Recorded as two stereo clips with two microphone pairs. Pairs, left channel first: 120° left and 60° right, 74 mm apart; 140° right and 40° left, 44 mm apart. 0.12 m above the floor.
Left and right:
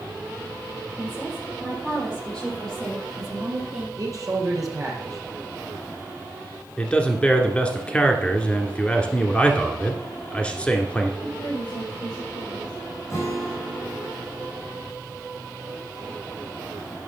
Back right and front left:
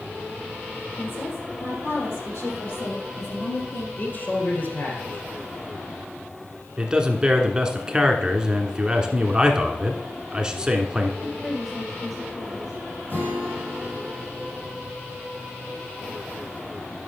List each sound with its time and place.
1.0 s a woman speaking: 170° right, 4 m; by 3.9 s 140° right, 2.5 m
4.0 s a man speaking: 100° right, 3 m
6.8 s a man speaking: 75° left, 1.2 m
11.2 s a woman speaking: 130° left, 3 m
13.1 s a guitar: 175° left, 3.5 m